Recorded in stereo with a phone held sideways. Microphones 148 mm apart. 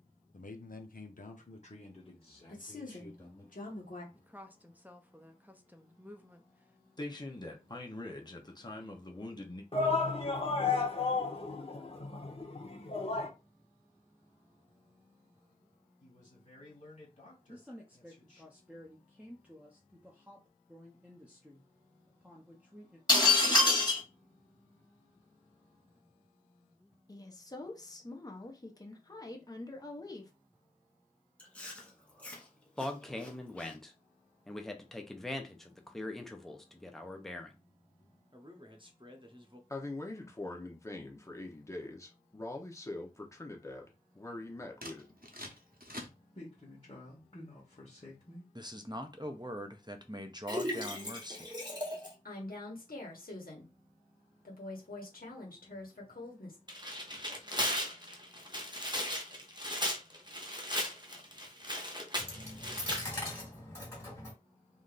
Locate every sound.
0.3 s a man speaking: 60° left (ahead or behind), 0.6 m; by 3.5 s 25° left (ahead or behind), 1.8 m
2.5 s a woman speaking: 60° left (ahead or behind), 1.3 m
4.2 s a woman speaking: 10° right (ahead or behind), 0.5 m
7.0 s a man speaking: 30° left (ahead or behind), 0.7 m
9.7 s a shout: 40° left (ahead or behind), 0.9 m
16.0 s a man speaking: 55° left (ahead or behind), 2.0 m
17.5 s a woman speaking: 10° right (ahead or behind), 0.6 m
23.1 s breaking glass: 30° left (ahead or behind), 1.9 m
27.1 s a woman speaking: 25° left (ahead or behind), 0.7 m
31.4 s chewing: 10° left (ahead or behind), 0.9 m
32.8 s a man speaking: centre (ahead or behind), 0.6 m
38.3 s a man speaking: 35° right (ahead or behind), 0.8 m
39.7 s a man speaking: 20° left (ahead or behind), 0.7 m
44.8 s scissors: 75° right (ahead or behind), 0.7 m
46.4 s a man speaking: 40° left (ahead or behind), 1.1 m
48.5 s a man speaking: 30° right (ahead or behind), 0.5 m
50.5 s a splash: 30° right (ahead or behind), 1.1 m
52.2 s a woman speaking: 75° left (ahead or behind), 1.2 m
56.7 s tearing paper: 30° right (ahead or behind), 0.7 m
62.2 s a dropped coin: 15° left (ahead or behind), 2 m